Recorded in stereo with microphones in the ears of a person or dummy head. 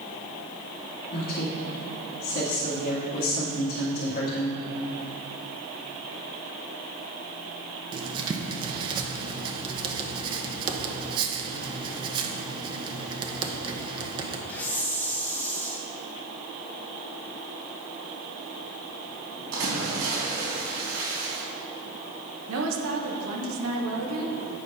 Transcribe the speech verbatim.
"Naughty," said Sylvia with some contempt in her tone.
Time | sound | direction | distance
1.1 | a woman speaking | 45° left (ahead or behind) | 2.5 m
7.9 | writing | 25° right (ahead or behind) | 0.8 m
14.5 | a hiss | 10° left (ahead or behind) | 1.6 m
19.5 | a splash | 70° right (ahead or behind) | 3.5 m
22.5 | a woman speaking | 75° right (ahead or behind) | 1.4 m